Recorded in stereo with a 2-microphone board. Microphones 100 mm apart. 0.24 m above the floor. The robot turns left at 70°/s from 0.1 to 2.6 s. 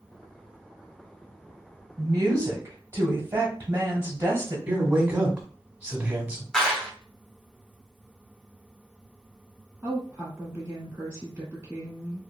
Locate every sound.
2.0 s a woman speaking: 30° right (ahead or behind), 1.2 m; by 4.6 s 25° right (ahead or behind), 1.2 m
4.7 s a man speaking: 10° right (ahead or behind), 1.5 m
6.5 s a clap: 10° left (ahead or behind), 0.8 m
9.8 s a woman speaking: 15° right (ahead or behind), 1.7 m